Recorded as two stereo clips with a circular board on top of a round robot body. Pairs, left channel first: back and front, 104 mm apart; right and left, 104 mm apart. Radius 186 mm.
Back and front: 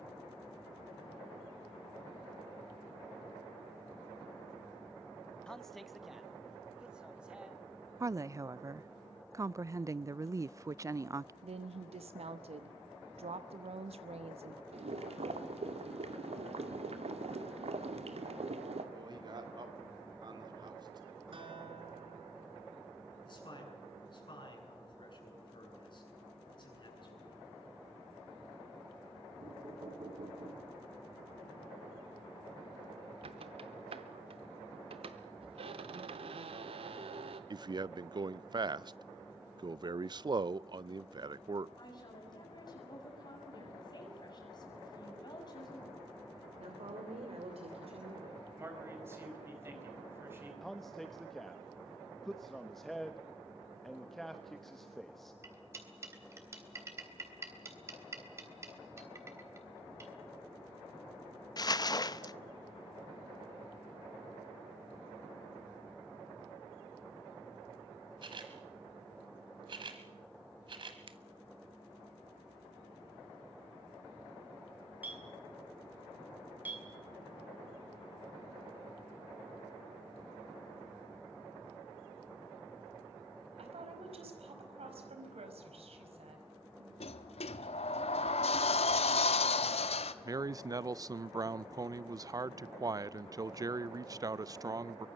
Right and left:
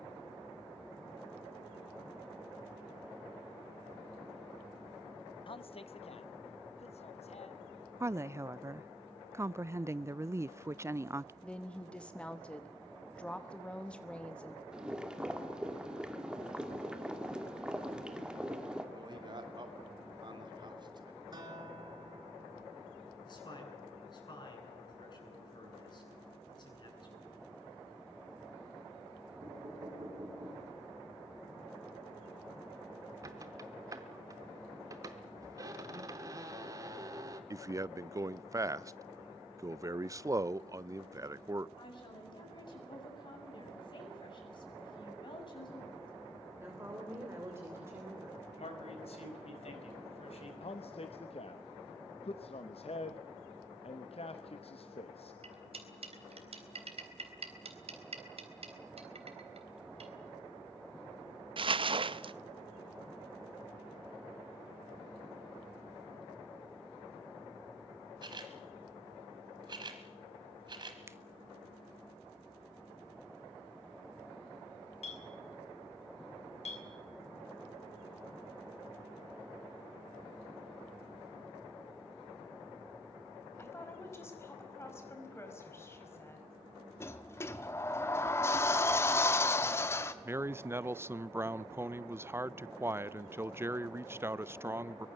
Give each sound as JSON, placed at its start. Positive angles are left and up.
{"t": 5.5, "sound": "a man speaking", "azimuth_deg": -100, "distance_m": 0.9}
{"t": 8.0, "sound": "a woman speaking", "azimuth_deg": 40, "distance_m": 0.6}
{"t": 11.4, "sound": "a woman speaking", "azimuth_deg": -10, "distance_m": 1.1}
{"t": 14.7, "sound": "boiling", "azimuth_deg": 10, "distance_m": 2.5}
{"t": 18.9, "sound": "a man speaking", "azimuth_deg": 45, "distance_m": 3.0}
{"t": 21.3, "sound": "a guitar", "azimuth_deg": 40, "distance_m": 4.0}
{"t": 23.2, "sound": "a man speaking", "azimuth_deg": -135, "distance_m": 9.0}
{"t": 29.4, "sound": "knocking", "azimuth_deg": 35, "distance_m": 8.0}
{"t": 33.2, "sound": "a squeak", "azimuth_deg": 30, "distance_m": 0.6}
{"t": 37.5, "sound": "a man speaking", "azimuth_deg": 35, "distance_m": 0.7}
{"t": 41.8, "sound": "a woman speaking", "azimuth_deg": -130, "distance_m": 8.5}
{"t": 46.6, "sound": "a woman speaking", "azimuth_deg": 25, "distance_m": 3.5}
{"t": 48.6, "sound": "a man speaking", "azimuth_deg": -65, "distance_m": 5.0}
{"t": 50.6, "sound": "a man speaking", "azimuth_deg": -90, "distance_m": 1.3}
{"t": 55.4, "sound": "cutlery clinking", "azimuth_deg": 65, "distance_m": 3.5}
{"t": 61.6, "sound": "crumpling", "azimuth_deg": 130, "distance_m": 0.6}
{"t": 68.2, "sound": "a camera shutter", "azimuth_deg": 45, "distance_m": 0.9}
{"t": 71.1, "sound": "a finger snap", "azimuth_deg": 30, "distance_m": 1.6}
{"t": 75.0, "sound": "a clink", "azimuth_deg": -75, "distance_m": 6.0}
{"t": 83.6, "sound": "a woman speaking", "azimuth_deg": -25, "distance_m": 5.0}
{"t": 87.0, "sound": "a sliding door", "azimuth_deg": -155, "distance_m": 0.6}
{"t": 90.2, "sound": "a man speaking", "azimuth_deg": 35, "distance_m": 0.7}